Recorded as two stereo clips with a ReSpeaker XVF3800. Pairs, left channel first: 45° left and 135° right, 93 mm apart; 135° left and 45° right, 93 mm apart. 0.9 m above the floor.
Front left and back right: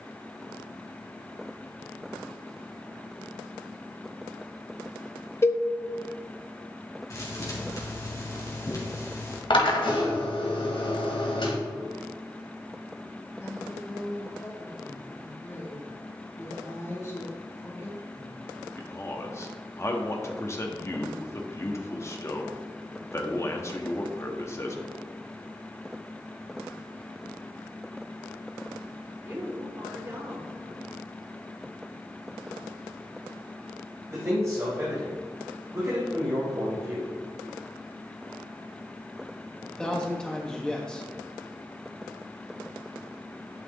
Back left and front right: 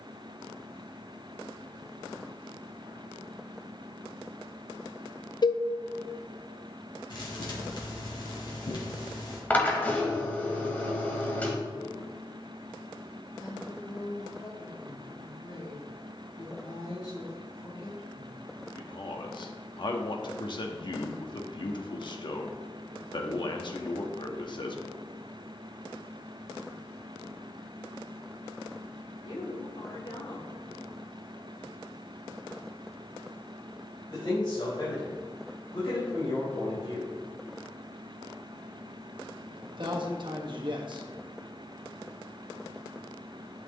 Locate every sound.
5.4 s a cowbell: 105° left, 0.5 m
7.1 s a thud: 95° left, 3 m
9.5 s a drill: 65° left, 1.8 m
13.4 s a woman speaking: 100° left, 2.5 m
18.8 s a man speaking: 105° left, 1.1 m
29.2 s a woman speaking: 160° left, 2.5 m
34.1 s a man speaking: 165° left, 3.5 m
39.6 s a man speaking: 35° right, 1.3 m